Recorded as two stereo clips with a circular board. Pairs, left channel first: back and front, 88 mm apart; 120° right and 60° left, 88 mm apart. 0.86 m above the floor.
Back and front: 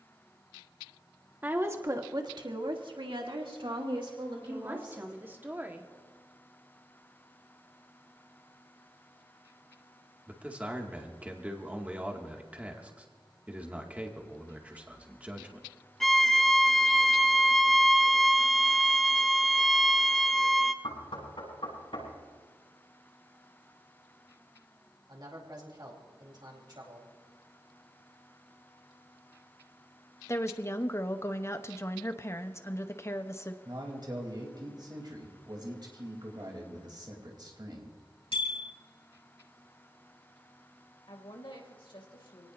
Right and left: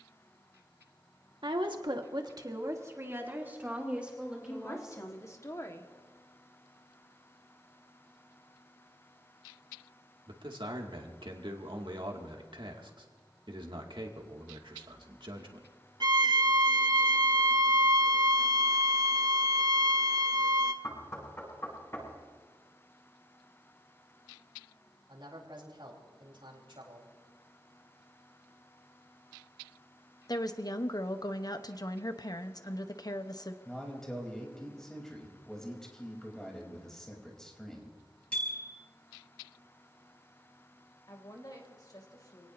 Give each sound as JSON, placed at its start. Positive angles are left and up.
{"t": 1.4, "sound": "a woman speaking", "azimuth_deg": 70, "distance_m": 1.7}
{"t": 4.4, "sound": "a woman speaking", "azimuth_deg": -65, "distance_m": 1.7}
{"t": 10.3, "sound": "a man speaking", "azimuth_deg": 75, "distance_m": 2.0}
{"t": 16.0, "sound": "a violin", "azimuth_deg": 95, "distance_m": 0.8}
{"t": 20.8, "sound": "knocking", "azimuth_deg": 180, "distance_m": 7.5}
{"t": 25.1, "sound": "a man speaking", "azimuth_deg": 35, "distance_m": 4.0}
{"t": 30.3, "sound": "a woman speaking", "azimuth_deg": -135, "distance_m": 0.9}
{"t": 33.6, "sound": "a man speaking", "azimuth_deg": -35, "distance_m": 3.5}
{"t": 38.3, "sound": "a bicycle bell", "azimuth_deg": 165, "distance_m": 4.0}
{"t": 41.1, "sound": "a woman speaking", "azimuth_deg": -165, "distance_m": 3.0}